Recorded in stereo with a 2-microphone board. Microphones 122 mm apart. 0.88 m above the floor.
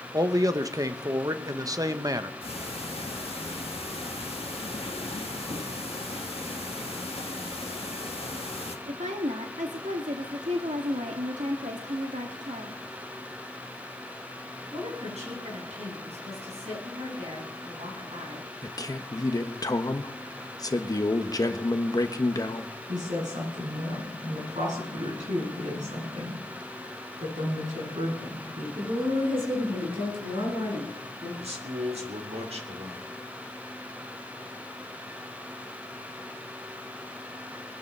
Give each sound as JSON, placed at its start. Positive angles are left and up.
{"t": 0.1, "sound": "a man speaking", "side_deg": -30, "distance_m": 0.8}
{"t": 2.4, "sound": "ticking", "side_deg": 50, "distance_m": 1.7}
{"t": 8.9, "sound": "a woman speaking", "side_deg": -75, "distance_m": 1.4}
{"t": 14.7, "sound": "a woman speaking", "side_deg": -65, "distance_m": 7.5}
{"t": 18.6, "sound": "a man speaking", "side_deg": 30, "distance_m": 1.2}
{"t": 22.9, "sound": "a woman speaking", "side_deg": -80, "distance_m": 9.0}
{"t": 28.8, "sound": "a woman speaking", "side_deg": -45, "distance_m": 8.0}
{"t": 31.4, "sound": "a man speaking", "side_deg": -60, "distance_m": 3.5}